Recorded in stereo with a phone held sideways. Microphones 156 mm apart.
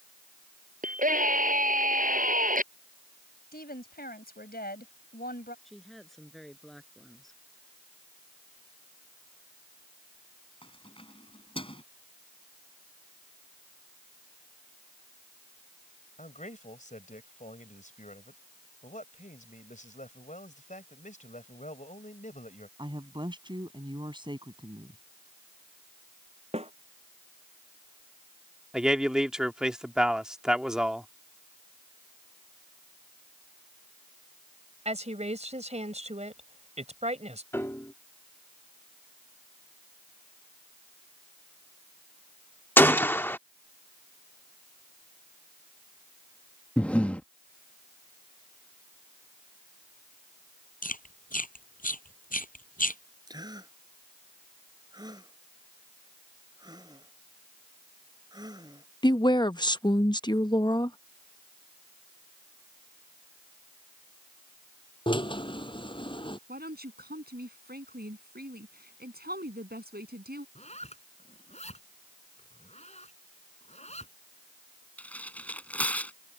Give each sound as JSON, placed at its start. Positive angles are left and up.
{"t": 0.8, "sound": "a scream", "side_deg": -60}
{"t": 3.5, "sound": "a woman speaking", "side_deg": 80}
{"t": 5.7, "sound": "a woman speaking", "side_deg": 0}
{"t": 10.6, "sound": "keys jangling", "side_deg": 35}
{"t": 16.2, "sound": "a man speaking", "side_deg": 55}
{"t": 22.8, "sound": "a woman speaking", "side_deg": -30}
{"t": 26.5, "sound": "a snare drum", "side_deg": -40}
{"t": 28.7, "sound": "a man speaking", "side_deg": -5}
{"t": 34.9, "sound": "a woman speaking", "side_deg": -45}
{"t": 37.5, "sound": "a piano", "side_deg": 15}
{"t": 42.8, "sound": "a gunshot", "side_deg": 15}
{"t": 46.8, "sound": "breathing", "side_deg": 10}
{"t": 50.8, "sound": "chewing", "side_deg": 60}
{"t": 53.3, "sound": "a gasp", "side_deg": -25}
{"t": 59.0, "sound": "a woman speaking", "side_deg": 30}
{"t": 65.1, "sound": "a drill", "side_deg": 30}
{"t": 66.5, "sound": "a woman speaking", "side_deg": -85}
{"t": 70.5, "sound": "a zipper", "side_deg": 45}
{"t": 75.0, "sound": "tearing paper", "side_deg": 10}